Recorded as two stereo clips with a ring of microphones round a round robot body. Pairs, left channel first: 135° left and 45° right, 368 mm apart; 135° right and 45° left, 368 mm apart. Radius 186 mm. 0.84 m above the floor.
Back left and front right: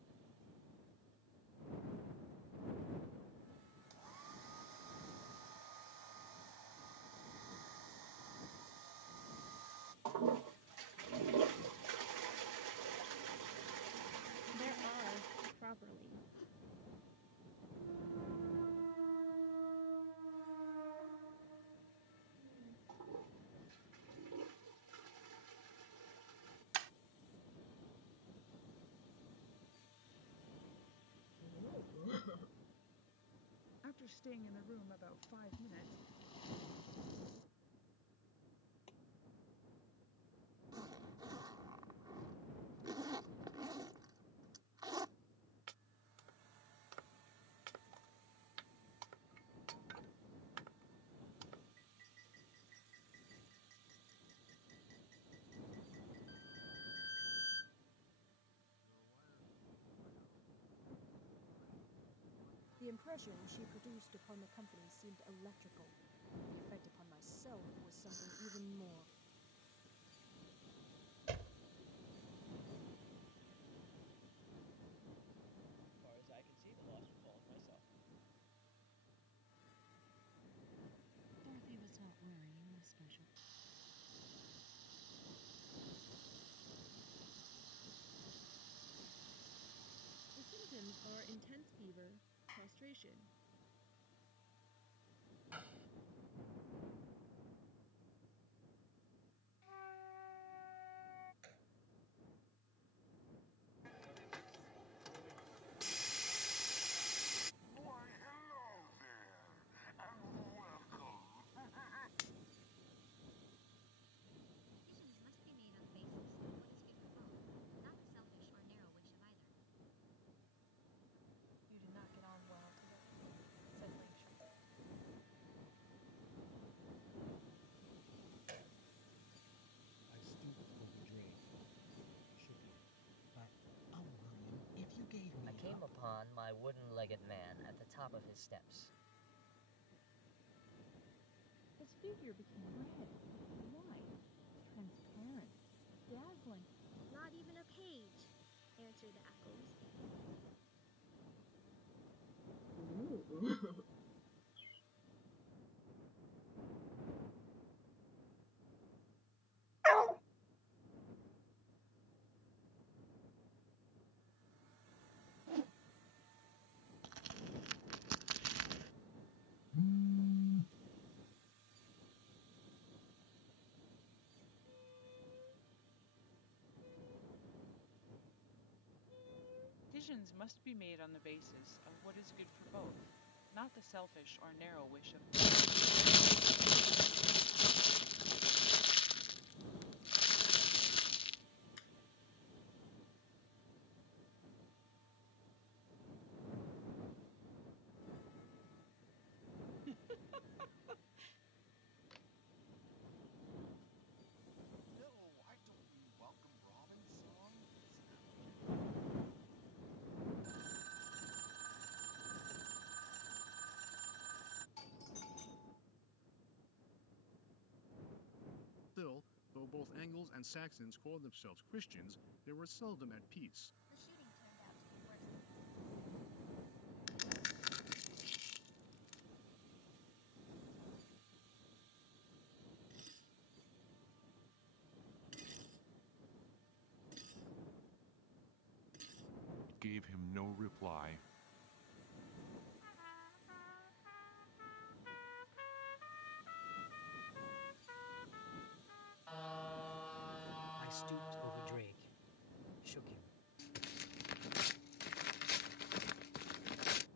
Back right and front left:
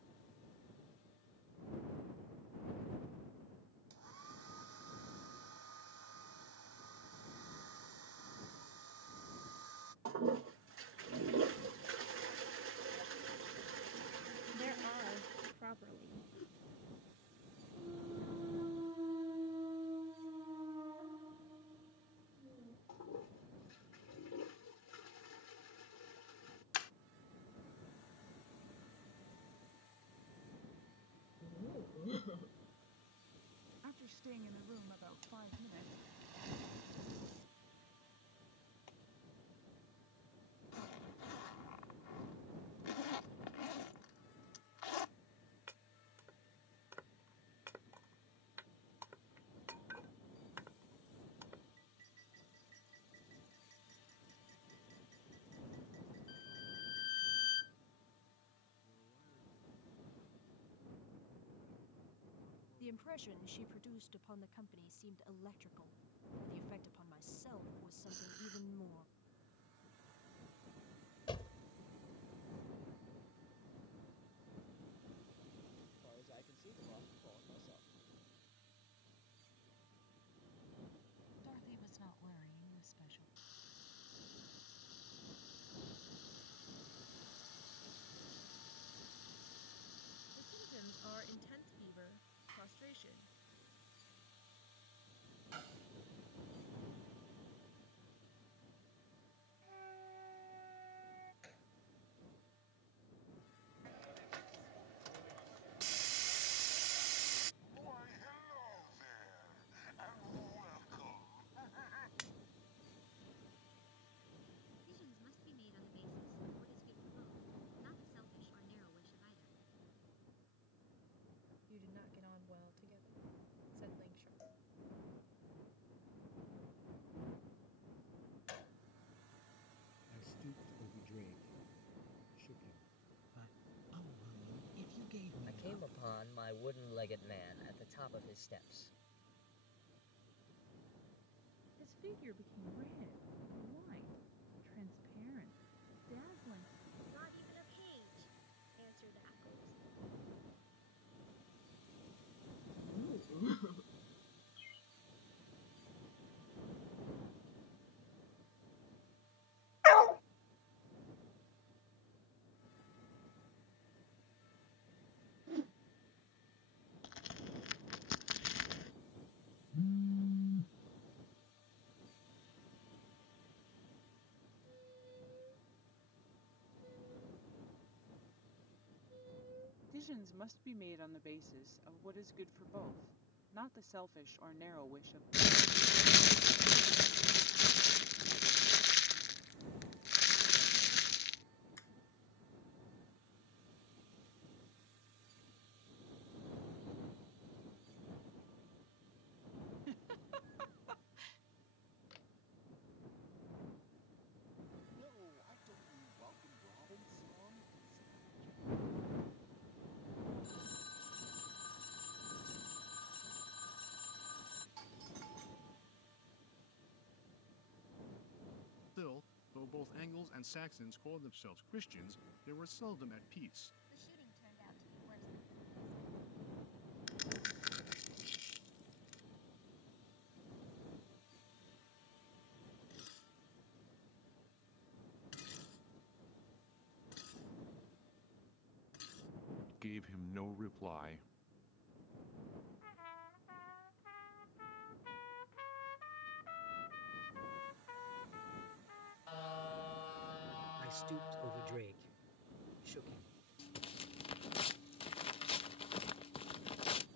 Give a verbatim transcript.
There are properly. After staying in the room about five minutes, the impression she produced upon the company seemed electrical. The effect upon myself was something even more. As far as I can see, wonderful myself. Dorothy was not wearing anything special. The symptoms are intense fever, prostration. Why, hello there, and welcome. Decisions must be made on the basis of what is good for both, not the selfish or narrow-wished of either. You did not get on well together, said Link shortly. I stooped over Drake, shook him. But, oh William, if you gave me I came up... upon my wooden-legged man at the top of his steps. His figure became red, white, transparent, dazzling. Not even a page, answered the echoes. Decisions must be made on the basis of what is good for both, not the selfish or narrow wish of Still, though both Angles and Saxons called themselves Christians, they were seldom at peace. The shooting turned out to be worse than gave him no reply. I stooped over Drake, shook him.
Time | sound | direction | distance
3.9 | a hair dryer | 10° right | ?
10.1 | a toilet flushing | 10° right | ?
14.5 | a woman speaking | straight ahead | ?
16.3 | a whoosh | 165° left | ?
17.8 | a clunk | 35° right | ?
22.9 | a toilet flushing | 85° right | ?
26.7 | breaking glass | 80° right | ?
31.4 | laughter | 150° left | ?
33.8 | a woman speaking | 80° left | ?
35.2 | a splash | 60° left | ?
38.9 | boiling | 150° right | ?
40.7 | a zipper | 125° right | ?
45.7 | chopping | 40° right | ?
51.8 | cutlery clinking | 5° right | ?
56.3 | a violin | 145° right | ?
58.8 | a man speaking | 155° left | ?
62.8 | a woman speaking | 125° right | ?
68.1 | tearing paper | 35° left | ?
71.3 | a door slam | 55° right | ?
75.9 | a man speaking | 55° right | ?
81.4 | a woman speaking | 115° right | ?
83.4 | frying | 80° right | ?
90.4 | a woman speaking | 115° right | ?
92.5 | a clap | 100° left | ?
95.5 | a snare drum | 40° left | ?
99.6 | a flute | 110° left | ?
101.4 | a gunshot | 45° right | ?
103.8 | a hiss | 45° left | ?
107.6 | laughter | 140° right | ?
112.2 | a pop | 135° left | ?
114.8 | a woman speaking | 75° right | ?
121.7 | a woman speaking | 20° right | ?
124.4 | a cowbell | 130° right | ?
128.5 | a gunshot | 115° right | ?
130.1 | a man speaking | 155° left | ?
133.3 | a woman speaking | 95° left | ?
135.5 | a man speaking | 70° right | ?
141.8 | a woman speaking | 70° left | ?
147.1 | a woman speaking | 45° left | ?
152.8 | laughter | 135° right | ?
154.6 | a bird | 145° right | ?
159.8 | a dog barking | 135° right | ?
165.5 | a whoosh | 15° right | ?
167.0 | a crack | 85° right | ?
169.7 | a phone buzzing | 165° left | ?
174.7 | a squeak | 110° left | ?
179.9 | a woman speaking | 125° left | ?
185.3 | crumpling | 165° right | ?
191.8 | breaking glass | 140° left | ?
199.9 | a giggle | 25° left | ?
202.1 | a camera shutter | 135° right | ?
204.9 | a man speaking | 30° right | ?
210.4 | a phone ringing | 60° right | ?
214.8 | a doorbell | 65° left | ?
219.0 | a man speaking | 175° right | ?
223.9 | a woman speaking | straight behind | ?
227.1 | a crack | 165° left | ?
232.9 | dishes clattering | 115° right | ?
239.7 | a man speaking | 45° right | ?
242.8 | a trumpet | 170° right | ?
249.3 | a car horn | 140° right | ?
250.8 | a man speaking | 105° left | ?
253.6 | tearing paper | 165° left | ?